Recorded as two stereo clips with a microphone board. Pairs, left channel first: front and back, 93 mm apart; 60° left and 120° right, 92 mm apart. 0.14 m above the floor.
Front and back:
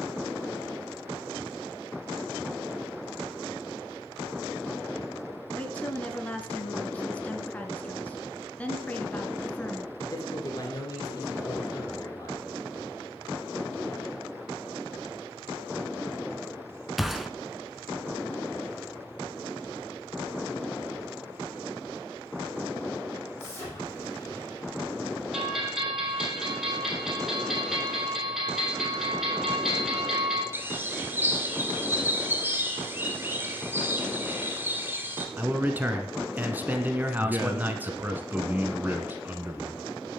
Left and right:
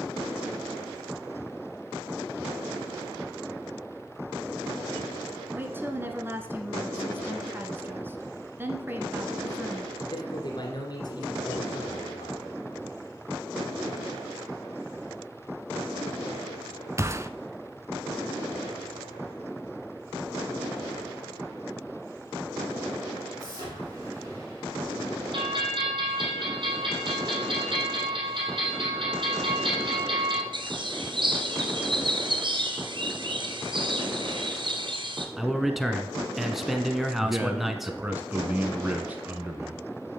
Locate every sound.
5.5 s a woman speaking: 70° right, 1.3 m
10.0 s a man speaking: 35° left, 2.5 m
17.0 s a gunshot: 95° right, 0.6 m
23.4 s an explosion: 65° right, 5.5 m
25.3 s a bell: 90° right, 4.5 m
30.5 s a bird: 115° right, 1.5 m
35.4 s a man speaking: 160° left, 1.1 m
37.2 s a man speaking: 155° right, 1.1 m